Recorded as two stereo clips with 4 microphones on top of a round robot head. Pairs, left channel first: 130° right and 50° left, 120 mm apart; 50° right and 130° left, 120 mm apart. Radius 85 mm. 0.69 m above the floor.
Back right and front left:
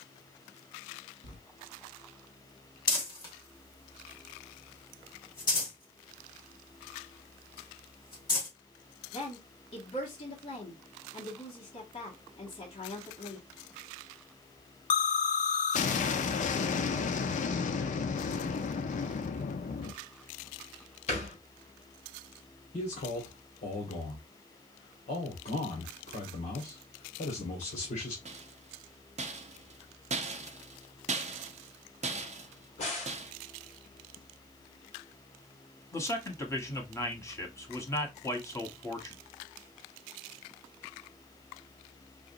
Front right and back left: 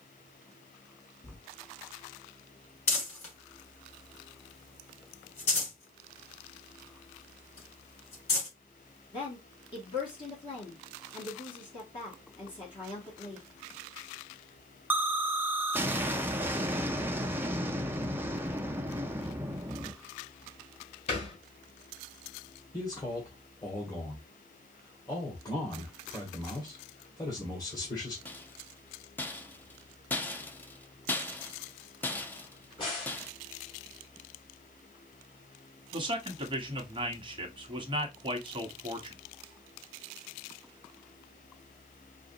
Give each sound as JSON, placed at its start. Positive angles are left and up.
{"t": 1.2, "sound": "writing", "azimuth_deg": -120, "distance_m": 2.5}
{"t": 2.9, "sound": "crumpling", "azimuth_deg": -80, "distance_m": 3.5}
{"t": 9.1, "sound": "a woman speaking", "azimuth_deg": -95, "distance_m": 1.8}
{"t": 14.9, "sound": "an explosion", "azimuth_deg": -155, "distance_m": 0.5}
{"t": 21.1, "sound": "a thud", "azimuth_deg": -95, "distance_m": 1.7}
{"t": 22.7, "sound": "a man speaking", "azimuth_deg": -110, "distance_m": 1.8}
{"t": 28.2, "sound": "a rattle", "azimuth_deg": 25, "distance_m": 0.7}
{"t": 32.8, "sound": "a crack", "azimuth_deg": -100, "distance_m": 2.0}
{"t": 35.9, "sound": "a man speaking", "azimuth_deg": 170, "distance_m": 1.1}